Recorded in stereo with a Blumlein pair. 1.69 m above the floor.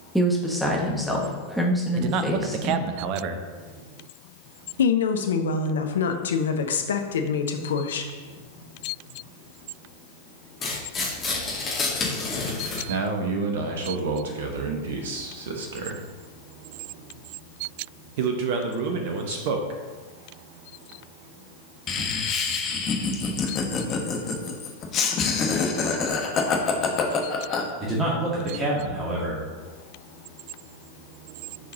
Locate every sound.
0.1 s a woman speaking: straight ahead, 1.5 m
1.9 s a man speaking: 40° right, 0.6 m
4.8 s a woman speaking: 65° left, 0.7 m
10.6 s tearing paper: 20° left, 2 m
12.9 s a man speaking: 60° right, 1.1 m
18.2 s a man speaking: 50° right, 0.8 m
21.9 s laughter: 30° left, 1.3 m
27.8 s a man speaking: 20° right, 1.7 m